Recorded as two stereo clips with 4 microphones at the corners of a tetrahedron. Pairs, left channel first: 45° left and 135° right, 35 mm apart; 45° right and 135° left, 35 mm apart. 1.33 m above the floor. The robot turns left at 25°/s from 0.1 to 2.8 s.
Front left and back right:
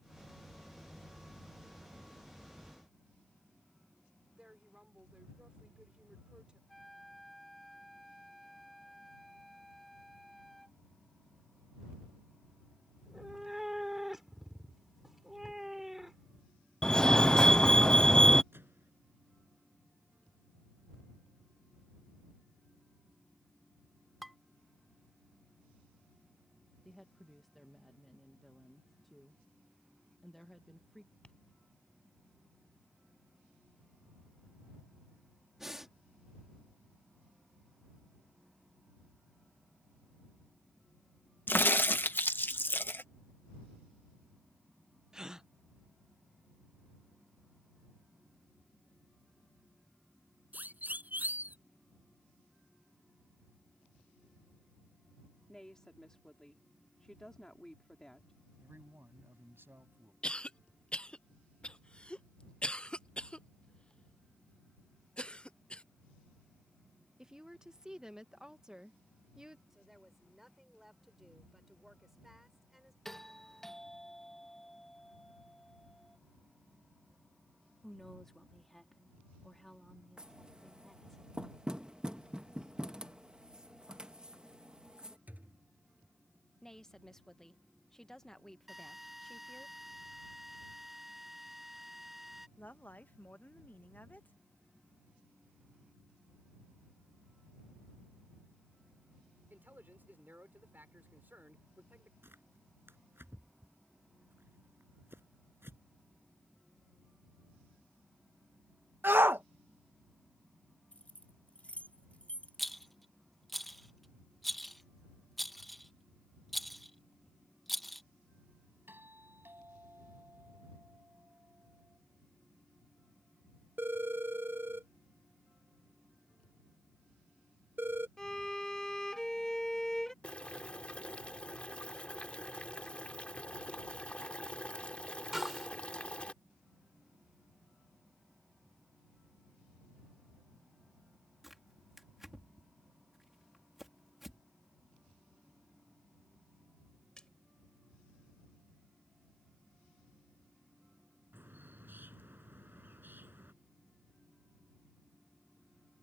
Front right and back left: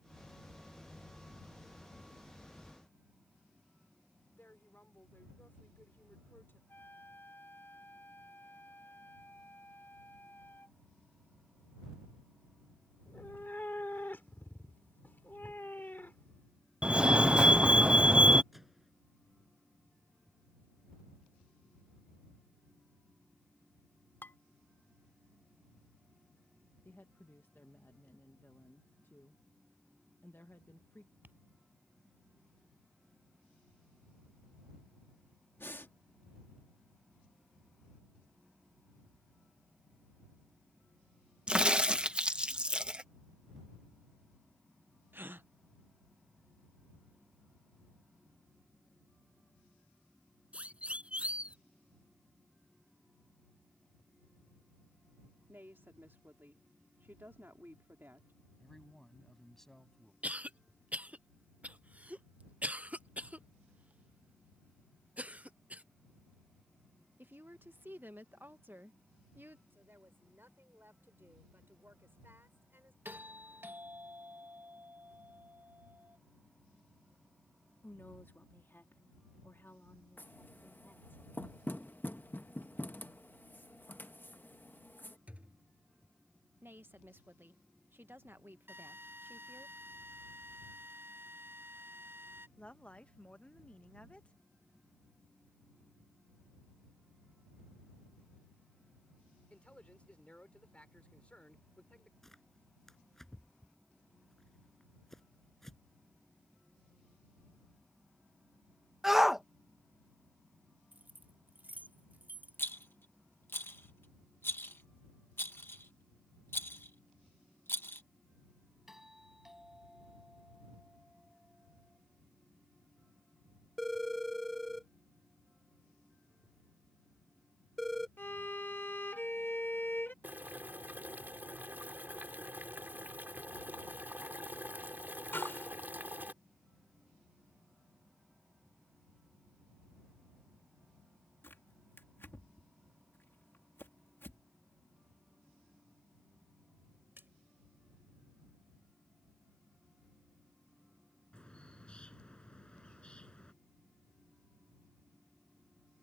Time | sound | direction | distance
4.4 | a woman speaking | 70° right | ?
6.7 | a flute | 40° right | ?
13.0 | a cat meowing | 55° right | ?
16.8 | a fire alarm | 100° left | ?
18.5 | a microwave | 140° right | ?
24.2 | dishes clattering | 45° right | ?
26.9 | a woman speaking | 40° right | ?
31.2 | tapping | 105° left | ?
35.6 | breathing | 55° right | ?
41.5 | a crack | 70° left | ?
45.1 | a gasp | 155° left | ?
50.5 | a siren | 170° right | ?
55.5 | a woman speaking | 120° left | ?
58.6 | a man speaking | 125° right | ?
60.2 | a cough | 100° left | ?
67.2 | a woman speaking | 155° left | ?
69.7 | a woman speaking | 145° left | ?
73.0 | a doorbell | 130° left | ?
77.8 | a woman speaking | 35° right | ?
80.2 | knocking | 70° right | ?
85.3 | a thud | 175° right | ?
86.6 | a woman speaking | 125° left | ?
88.7 | a drill | 145° left | ?
92.6 | a woman speaking | 10° left | ?
99.5 | a man speaking | 105° right | ?
102.2 | tearing paper | 130° right | ?
109.0 | a shout | 145° right | ?
110.9 | keys jangling | 95° left | ?
112.6 | a rattle | 40° right | ?
118.9 | a doorbell | 150° right | ?
123.8 | a phone ringing | 135° right | ?
128.2 | a violin | 30° right | ?
130.2 | boiling | 105° left | ?
135.3 | a snare drum | 50° right | ?
141.4 | tearing paper | 50° right | ?
147.2 | a splash | 115° left | ?
151.3 | a bird | 110° right | ?